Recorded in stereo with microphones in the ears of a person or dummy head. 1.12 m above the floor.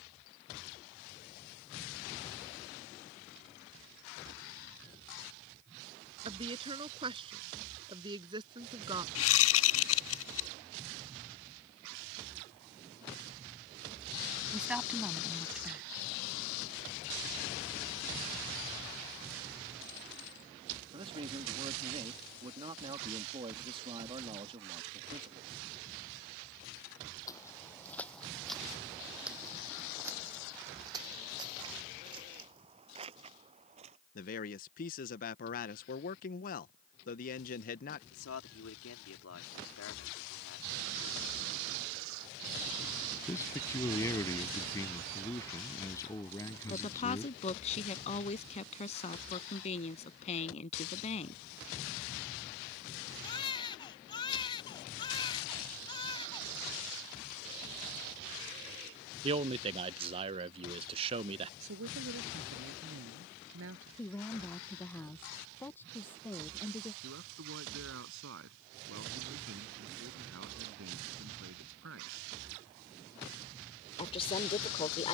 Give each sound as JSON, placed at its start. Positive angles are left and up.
{"t": 6.2, "sound": "a woman speaking", "side_deg": -30}
{"t": 9.2, "sound": "a whoosh", "side_deg": 75}
{"t": 14.5, "sound": "a woman speaking", "side_deg": -5}
{"t": 20.9, "sound": "a man speaking", "side_deg": -20}
{"t": 27.3, "sound": "footsteps", "side_deg": 20}
{"t": 34.1, "sound": "a man speaking", "side_deg": 45}
{"t": 38.1, "sound": "a man speaking", "side_deg": 80}
{"t": 43.3, "sound": "a man speaking", "side_deg": 15}
{"t": 46.7, "sound": "a woman speaking", "side_deg": 35}
{"t": 53.2, "sound": "a baby crying", "side_deg": 25}
{"t": 59.2, "sound": "a man speaking", "side_deg": -30}
{"t": 61.6, "sound": "a woman speaking", "side_deg": -65}
{"t": 64.0, "sound": "a woman speaking", "side_deg": 15}
{"t": 67.0, "sound": "a man speaking", "side_deg": -65}
{"t": 74.0, "sound": "a woman speaking", "side_deg": 30}